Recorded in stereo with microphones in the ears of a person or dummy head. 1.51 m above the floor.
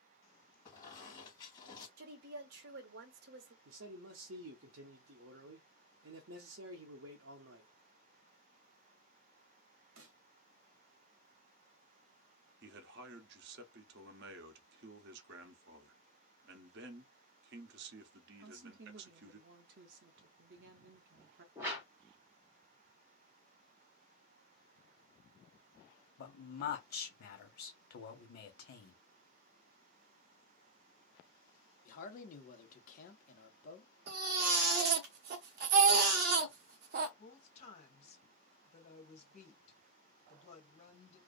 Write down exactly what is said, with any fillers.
Should he be untrue at once to his... He said he must see you, continued the orderly, and if necessary he would wait all night. He had hired Giuseppe Tolomeo to kill his grandfather, and then came to see if the deed had been executed. But much matters to what we may attain. We hardly knew whether to camp in our boat. Both times that I was beat, the blood runned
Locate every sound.
0.7 s a squeak: 30° left (ahead or behind), 1.6 m
2.0 s a woman speaking: 65° right (ahead or behind), 0.7 m
3.6 s a man speaking: 75° right (ahead or behind), 0.5 m
10.0 s a snare drum: 75° right (ahead or behind), 0.8 m
12.6 s a man speaking: 65° right (ahead or behind), 0.6 m
18.4 s a woman speaking: 55° right (ahead or behind), 0.5 m
21.6 s a whoosh: 10° right (ahead or behind), 1.1 m
26.2 s a man speaking: 60° left (ahead or behind), 1.0 m
31.9 s a man speaking: 55° left (ahead or behind), 1.0 m
34.1 s a baby crying: 45° right (ahead or behind), 0.5 m
37.2 s a woman speaking: 45° left (ahead or behind), 1.7 m